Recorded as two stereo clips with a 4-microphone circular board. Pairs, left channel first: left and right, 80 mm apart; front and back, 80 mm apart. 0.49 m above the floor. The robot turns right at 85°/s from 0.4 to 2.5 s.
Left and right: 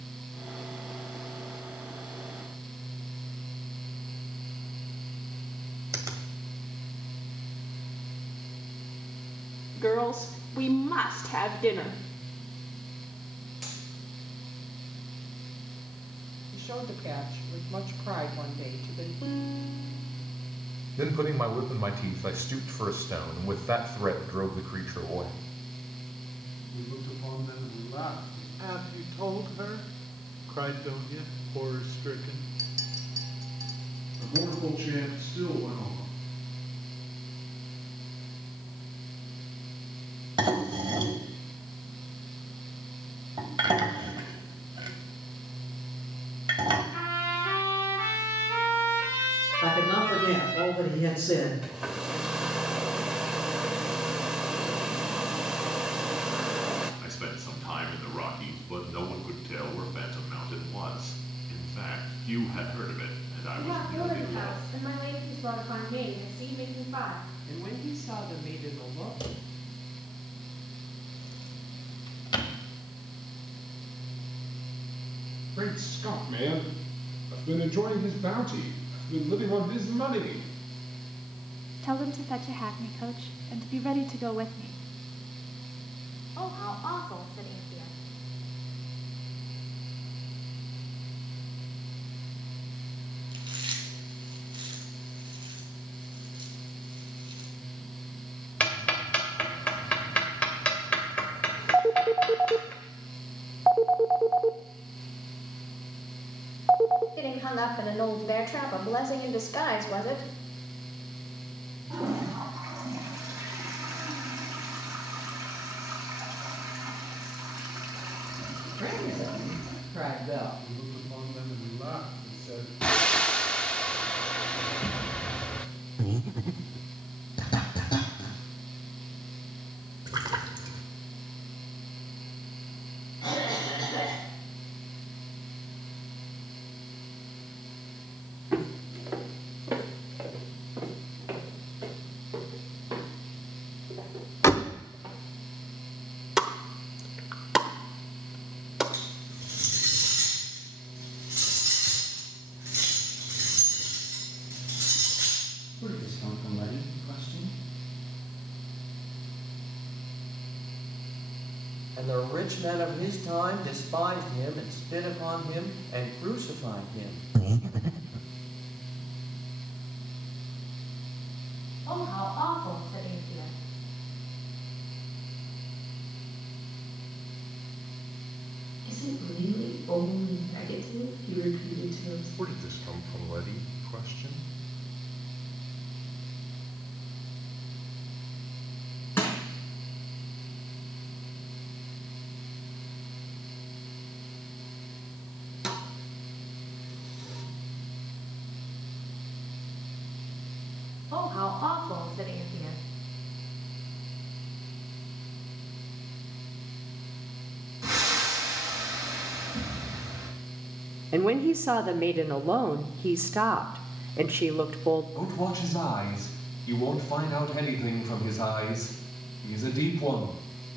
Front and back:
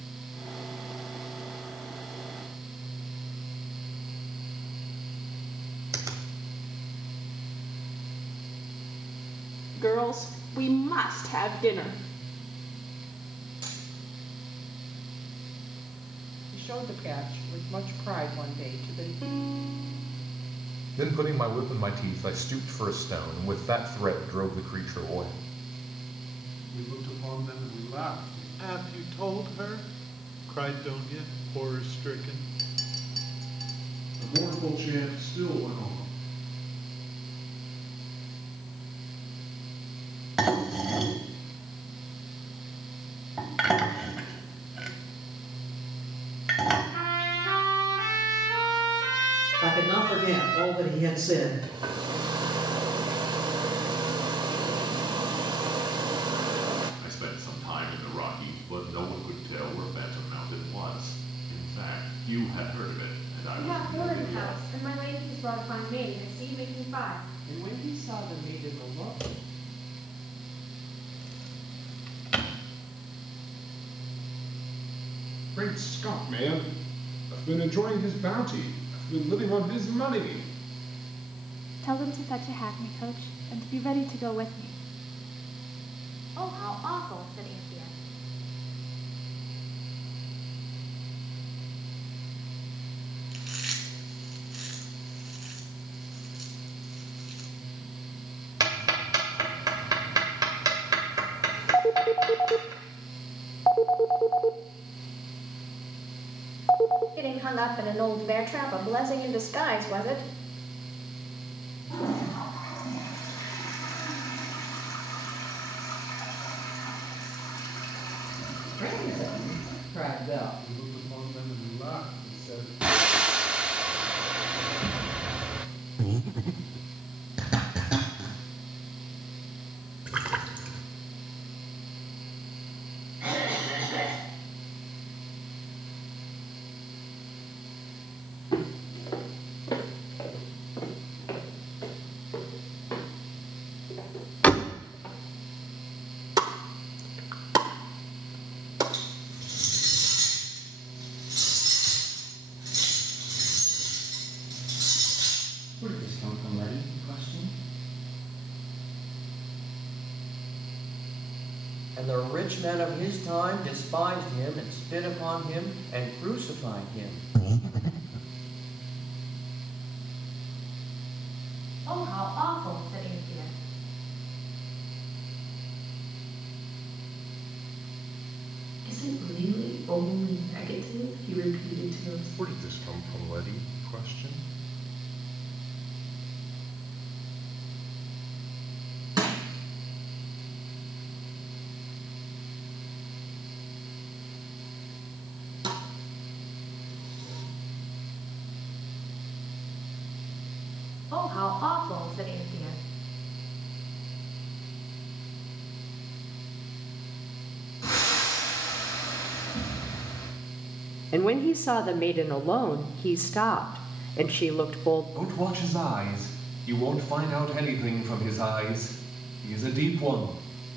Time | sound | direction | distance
5.9 | a finger snap | 135° right | 1.5 m
9.8 | a woman speaking | 35° left | 0.9 m
13.6 | a dropped coin | straight behind | 5.5 m
16.5 | a woman speaking | 115° right | 2 m
19.2 | a guitar | 85° left | 2 m
21.0 | a man speaking | 145° right | 1.7 m
26.7 | a man speaking | 105° left | 3 m
28.6 | a man speaking | 90° right | 1.4 m
32.6 | a clink | 85° right | 1.0 m
34.2 | a man speaking | 145° right | 4.5 m
40.4 | dishes clattering | 95° right | 1.4 m
46.9 | a trumpet | 140° right | 5.5 m
49.6 | a man speaking | 150° left | 7.5 m
51.6 | a hair dryer | 170° right | 0.8 m
57.0 | a man speaking | straight behind | 3.5 m
63.6 | a woman speaking | 110° right | 5.5 m
67.5 | a woman speaking | 175° left | 3 m
69.2 | a drawer | 80° left | 1.5 m
75.6 | a man speaking | 85° right | 5 m
81.8 | a woman speaking | 20° right | 0.7 m
86.4 | a woman speaking | 120° left | 1.6 m
93.3 | chewing | 90° right | 2.0 m
98.6 | ticking | 160° left | 2 m
101.7 | a phone ringing | 25° right | 0.7 m
107.2 | a woman speaking | 130° left | 2.5 m
111.9 | a toilet flushing | 45° right | 3.5 m
118.8 | a woman speaking | 60° right | 4.5 m
120.6 | a man speaking | 35° right | 2.5 m
122.8 | breathing | 140° left | 0.6 m
126.0 | breathing | 140° right | 0.5 m
127.4 | a zipper | 105° left | 4.5 m
130.1 | a splash | 105° right | 1.2 m
133.2 | a cough | 115° left | 8 m
138.5 | footsteps | 25° right | 2.5 m
144.4 | a door slam | 60° left | 0.9 m
146.4 | a pop | 175° right | 1.0 m
148.9 | cutlery clinking | 145° right | 4 m
155.8 | a man speaking | 110° left | 7 m
162.0 | a man speaking | 120° right | 2.5 m
167.3 | breathing | 35° right | 0.6 m
171.9 | a woman speaking | 120° left | 7.5 m
178.8 | a woman speaking | 120° left | 7 m
182.4 | a man speaking | 130° right | 1.8 m
189.2 | crushing | 150° left | 5.5 m
195.6 | a thud | 175° right | 1.7 m
201.1 | a woman speaking | 85° right | 5 m
207.8 | breathing | 45° right | 3 m
211.1 | a woman speaking | 50° right | 0.9 m
215.2 | a man speaking | 125° left | 3.5 m